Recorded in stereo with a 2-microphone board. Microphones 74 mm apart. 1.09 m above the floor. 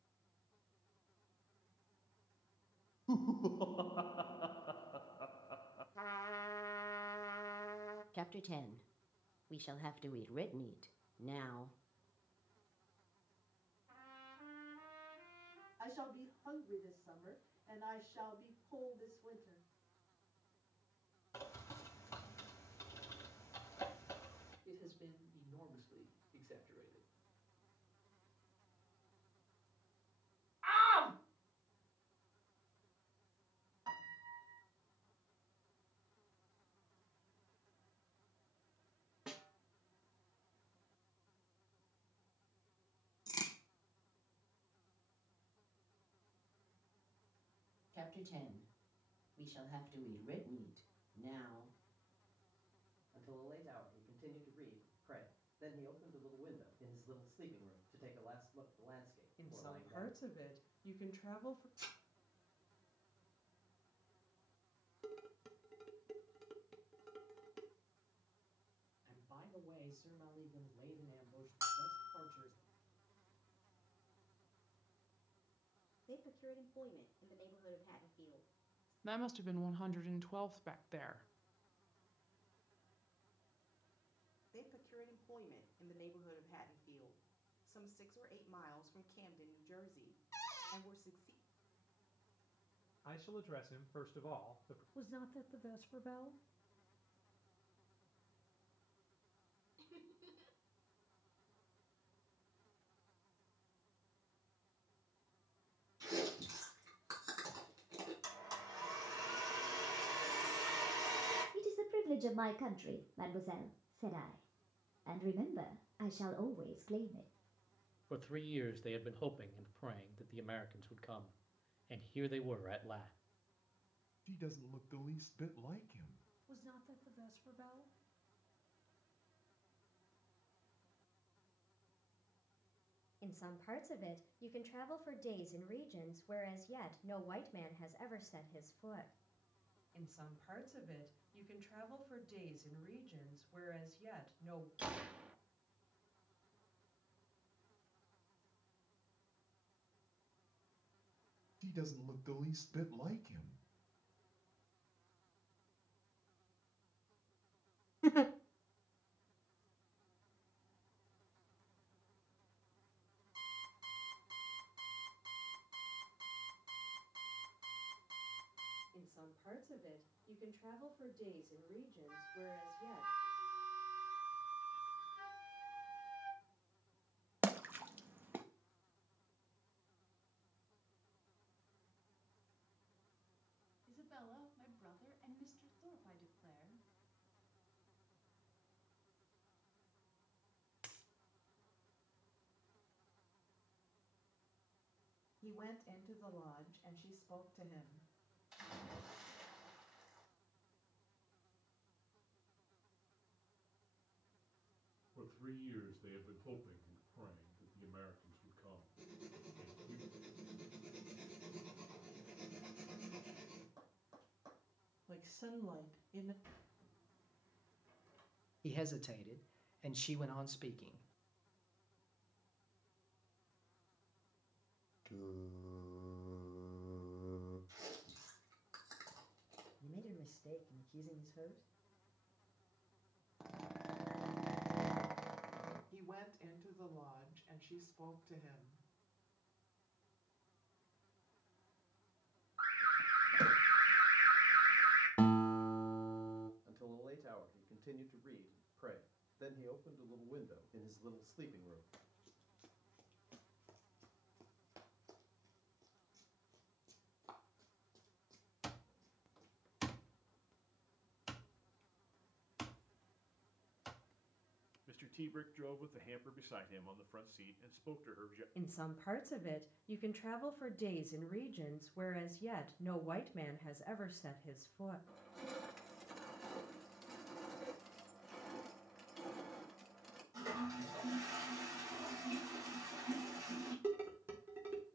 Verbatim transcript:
Chapter ten. We shall have to eat red meat now. I shall be hungry this summer, and I shall be cold this winter. It has been enormously exaggerated. Ah! Chapter ten. We shall have to eat red meat now. Until a late hour, he continued to read, pray. Then he opened a little window in his little sleeping room to take a last look at the landscape. In some parts of it, you can travel for... And by the way, Sir Maleagans laid an ambush for best archers. They procured employment in the neighborhood of Haddonfield. That must have been one hundred twelfth back there. They procured employment in the neighborhood of Haddonfield, some six or eight miles from Camden, New Jersey, and were succeed. I shall address him first of all. The Was not that the Vesper bell? It is the privilege of my country, mademoiselle, said I. And remember, I shall always claim it. For three years they had been hoping and praying that the Americans would come, and here they were at last. She doesn't look the least bit like him. Was not that the Vesper bell? In some parts of it, you can travel for days in regions where as yet no white man has ever set his foot. In some parts of it, you can travel for days in regions where as yet no... She doesn't look the least bit like him. In some parts of it, you can travel for days in regions where as yet... Isabella, my brother, and Mister Thorpe, I declare. He went into the lodge, and she spoke to him. For three years they had been hoping and praying that the Americans would come. Like sunlight in a... He hesitated, and she went on speaking. You made a mistake in accusing his host? He went into the lodge, and she spoke to him. Until a late hour, he continued to read and pray. Then he opened a little window in his little sleeping room. Mister Tebrick drove with the hamper beside him on the front seat and spoke to her. In some parts of it, you can travel for days in regions where as yet no white man has ever set his foot.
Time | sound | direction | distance
3.1 | laughter | 75° left (ahead or behind) | 0.6 m
6.0 | a trumpet | 45° left (ahead or behind) | 0.6 m
8.1 | a woman speaking | 20° left (ahead or behind) | 0.8 m
13.9 | a trumpet | 65° right (ahead or behind) | 5.5 m
15.8 | a woman speaking | 40° right (ahead or behind) | 7 m
21.3 | a bird | 40° left (ahead or behind) | 1.7 m
24.6 | a man speaking | 45° right (ahead or behind) | 4.5 m
30.6 | a shout | 15° right (ahead or behind) | 3 m
33.9 | a piano | 60° right (ahead or behind) | 1.8 m
39.3 | a snare drum | 10° right (ahead or behind) | 1.3 m
43.3 | a crack | 60° left (ahead or behind) | 1.1 m
47.9 | a woman speaking | 40° right (ahead or behind) | 5.5 m
53.1 | a man speaking | 40° right (ahead or behind) | 2.5 m
59.4 | a woman speaking | 65° left (ahead or behind) | 1.7 m
61.8 | a thud | 80° right | 6 m
65.0 | dishes clattering | 5° left (ahead or behind) | 1.1 m
69.0 | a man speaking | 55° right (ahead or behind) | 2.5 m
71.6 | a bell | 40° right (ahead or behind) | 1.5 m
76.1 | a woman speaking | 70° left (ahead or behind) | 1.6 m
79.0 | a woman speaking | centre (ahead or behind) | 0.6 m
84.5 | a woman speaking | 45° left (ahead or behind) | 1.9 m
90.3 | a cupboard door | 40° left (ahead or behind) | 0.7 m
93.0 | a man speaking | 65° left (ahead or behind) | 0.9 m
95.0 | a woman speaking | 25° left (ahead or behind) | 0.5 m
99.8 | laughter | 45° right (ahead or behind) | 3 m
106.0 | chewing | 60° right (ahead or behind) | 4.5 m
108.2 | a blender | 60° right (ahead or behind) | 4.5 m
111.5 | a woman speaking | 60° right (ahead or behind) | 0.9 m
118.1 | a man speaking | 5° left (ahead or behind) | 0.9 m
124.3 | a man speaking | 30° left (ahead or behind) | 0.8 m
126.5 | a woman speaking | 45° right (ahead or behind) | 2 m
133.2 | a woman speaking | 40° left (ahead or behind) | 1.3 m
139.9 | a woman speaking | 10° right (ahead or behind) | 3 m
144.8 | a gunshot | 15° right (ahead or behind) | 0.7 m
151.6 | a man speaking | 50° right (ahead or behind) | 1.4 m
158.0 | a giggle | 35° left (ahead or behind) | 0.6 m
163.3 | an alarm clock | 85° right | 6.5 m
168.9 | a woman speaking | 65° right (ahead or behind) | 4 m
172.1 | a flute | 20° right (ahead or behind) | 3.5 m
177.4 | a splash | 30° right (ahead or behind) | 0.7 m
183.9 | a woman speaking | 10° right (ahead or behind) | 3.5 m
190.8 | a dropped coin | 20° right (ahead or behind) | 1.2 m
195.4 | a woman speaking | 35° left (ahead or behind) | 1.6 m
198.5 | a splash | 15° right (ahead or behind) | 2.5 m
205.2 | a man speaking | 65° right (ahead or behind) | 6.5 m
209.0 | writing | 20° right (ahead or behind) | 2 m
213.8 | tapping | 65° right (ahead or behind) | 5 m
215.1 | a woman speaking | 35° right (ahead or behind) | 1.9 m
216.4 | a sliding door | 35° right (ahead or behind) | 4.5 m
218.6 | a man speaking | 10° left (ahead or behind) | 1.0 m
225.1 | singing | 55° left (ahead or behind) | 0.9 m
227.7 | chewing | 55° right (ahead or behind) | 2.5 m
229.8 | a man speaking | 15° left (ahead or behind) | 1.2 m
233.4 | a zipper | 5° right (ahead or behind) | 0.8 m
235.9 | a woman speaking | 25° right (ahead or behind) | 2.5 m
242.6 | an alarm | 85° right | 1.3 m
245.2 | a guitar | 20° left (ahead or behind) | 0.8 m
246.7 | a man speaking | 55° right (ahead or behind) | 1.5 m
251.9 | running footsteps | 10° right (ahead or behind) | 2 m
258.6 | an alarm clock | centre (ahead or behind) | 0.5 m
264.9 | a man speaking | 30° right (ahead or behind) | 0.8 m
268.6 | a woman speaking | 30° left (ahead or behind) | 1.0 m
275.1 | crushing | centre (ahead or behind) | 1.6 m
280.3 | a toilet flushing | 55° right (ahead or behind) | 4 m
283.8 | dishes clattering | 30° right (ahead or behind) | 2.5 m